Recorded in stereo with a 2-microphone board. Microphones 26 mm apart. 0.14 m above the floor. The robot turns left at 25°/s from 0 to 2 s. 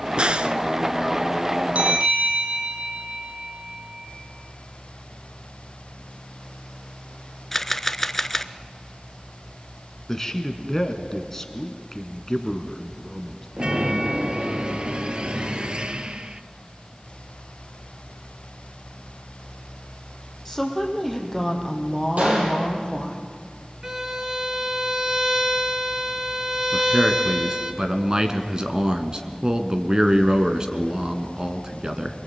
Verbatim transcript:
The sheeted bed did squeak and gibber and groan. So when they had gone a long, long while, Heracles, by the might of his arms, pulled the weary rowers along all together.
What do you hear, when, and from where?
0.2 s a crack: 45° right (ahead or behind), 0.7 m; by 0.6 s 50° right (ahead or behind), 0.7 m
1.8 s a bell: 65° right (ahead or behind), 4 m; by 4.1 s 70° right (ahead or behind), 4 m
7.5 s a camera shutter: 15° left (ahead or behind), 0.8 m
10.1 s a man speaking: 15° left (ahead or behind), 1.9 m
13.6 s a chime: 40° right (ahead or behind), 1.0 m
20.4 s a woman speaking: centre (ahead or behind), 4 m
22.2 s a gunshot: 65° right (ahead or behind), 5.5 m
23.8 s a violin: 20° right (ahead or behind), 1.5 m
26.7 s a man speaking: 30° right (ahead or behind), 1.8 m